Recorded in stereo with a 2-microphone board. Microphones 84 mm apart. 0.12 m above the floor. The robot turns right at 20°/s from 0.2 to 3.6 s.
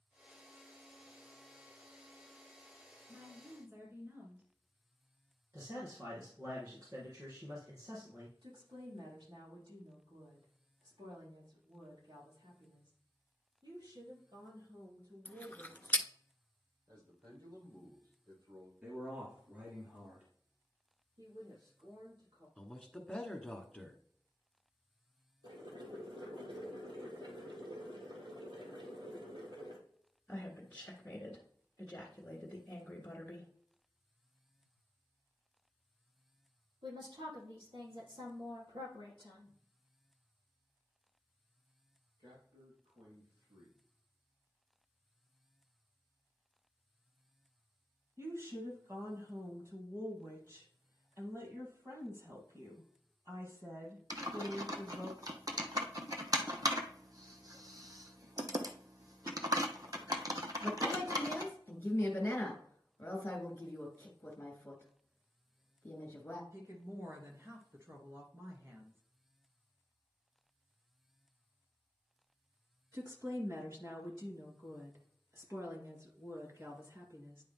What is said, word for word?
My hands are benumbed. To satisfy this lavish expenditure, she must incessantly... To explain matters now would do no good. Spoiling as it would Galba's happiness. You should have gone home to Woolworth. As the pendulum moves, it throws... They were off, riding hard. He would have scorned to call... So much the better, Doctor. I have been checkmated, ejaculated the angry Butterby. We must talk of these things at some more appropriate time. Chapter twenty-three. You should have gone home to Woolwich and let your friends help you, I said, going to vote. Look at my hands and give me a banana, or else I will give you a kick with my foot. The image of what? Taken more than half the trouble off my hands. To explain matters now would do no good, spoiling as it would Galba's happiness.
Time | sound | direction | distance
3.1 | a woman speaking | 35° right (ahead or behind) | 1.9 m
5.5 | a man speaking | 50° right (ahead or behind) | 2.5 m
8.4 | a woman speaking | 70° right (ahead or behind) | 4 m
13.6 | a woman speaking | 55° right (ahead or behind) | 3 m
15.2 | chewing | 20° left (ahead or behind) | 0.5 m
16.9 | a man speaking | 55° right (ahead or behind) | 3 m
18.8 | a man speaking | 25° right (ahead or behind) | 2.5 m
21.2 | a woman speaking | 65° right (ahead or behind) | 4.5 m
22.6 | a man speaking | 10° left (ahead or behind) | 1.1 m
25.4 | boiling | 70° right (ahead or behind) | 2 m
30.3 | a woman speaking | 15° left (ahead or behind) | 1.6 m
36.8 | a woman speaking | 70° right (ahead or behind) | 3.5 m
42.2 | a man speaking | 70° right (ahead or behind) | 4 m
48.2 | a woman speaking | 35° right (ahead or behind) | 2.5 m
54.1 | typing on a keyboard | 50° right (ahead or behind) | 0.8 m
60.6 | a woman speaking | 25° left (ahead or behind) | 1.8 m
66.5 | a woman speaking | 35° right (ahead or behind) | 1.5 m
72.9 | a woman speaking | 35° right (ahead or behind) | 2.0 m